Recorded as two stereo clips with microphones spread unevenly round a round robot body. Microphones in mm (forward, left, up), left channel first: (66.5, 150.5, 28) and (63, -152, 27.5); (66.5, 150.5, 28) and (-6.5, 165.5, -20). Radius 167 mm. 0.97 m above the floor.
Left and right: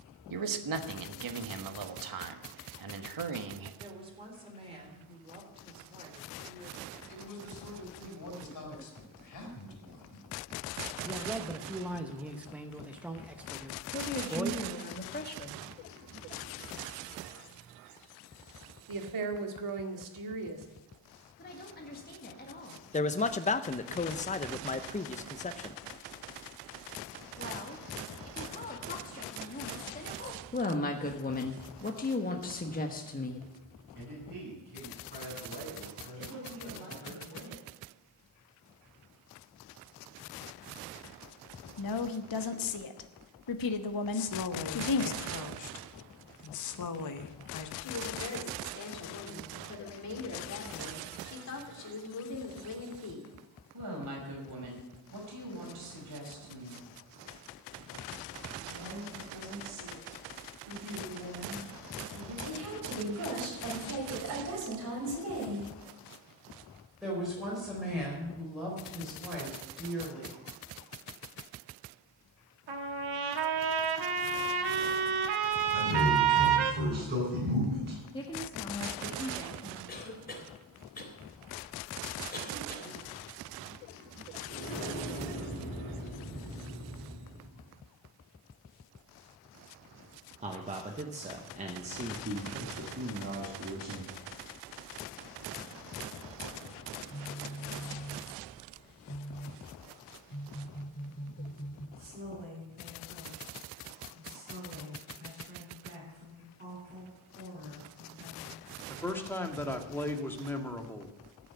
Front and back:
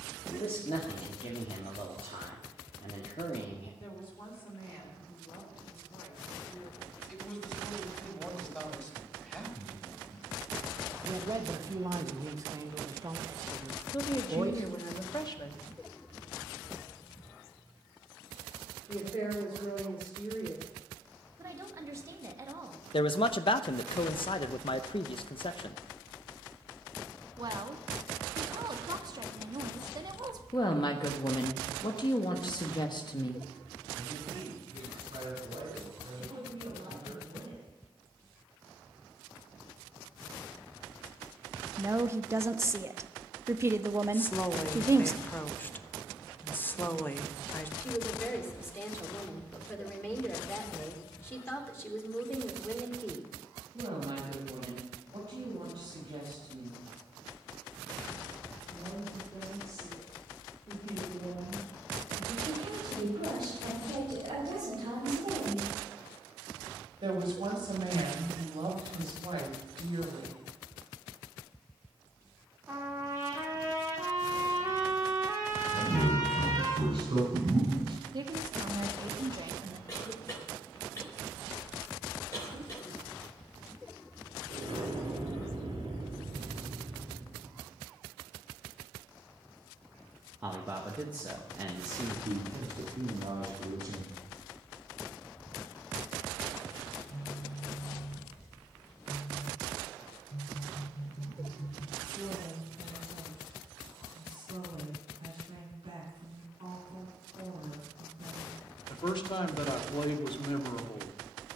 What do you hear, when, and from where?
0.3 s a man speaking: 80° right, 1.5 m
3.8 s a woman speaking: 20° right, 4 m
7.1 s a man speaking: 65° left, 4.5 m
11.0 s a man speaking: 175° right, 0.8 m
13.9 s a woman speaking: 30° left, 1.9 m
18.9 s a woman speaking: 75° right, 2 m
21.4 s a woman speaking: 150° left, 1.8 m
22.9 s a man speaking: 25° left, 0.7 m
27.4 s a woman speaking: 155° left, 1.4 m
30.5 s a woman speaking: 25° left, 1.3 m
33.9 s a man speaking: 150° right, 8 m
36.1 s a woman speaking: 145° right, 7 m
41.8 s a woman speaking: 120° left, 1.1 m
44.1 s a woman speaking: 70° left, 1.3 m
47.8 s a woman speaking: 55° left, 3.5 m
53.7 s a woman speaking: 130° right, 5.5 m
58.7 s a woman speaking: 95° right, 3 m
62.5 s a woman speaking: 140° right, 5 m
67.0 s a woman speaking: straight behind, 4.5 m
72.7 s a trumpet: 110° right, 1.5 m
75.7 s a man speaking: 155° right, 9.5 m
78.1 s a woman speaking: 165° left, 1.3 m
79.9 s a cough: 30° left, 4 m
84.5 s an explosion: 160° left, 4.5 m
90.4 s a man speaking: 155° right, 0.9 m
92.2 s a man speaking: 150° right, 1.4 m
96.9 s a phone buzzing: 25° left, 1.6 m
102.0 s a woman speaking: 155° right, 8 m
108.9 s a man speaking: 5° left, 1.7 m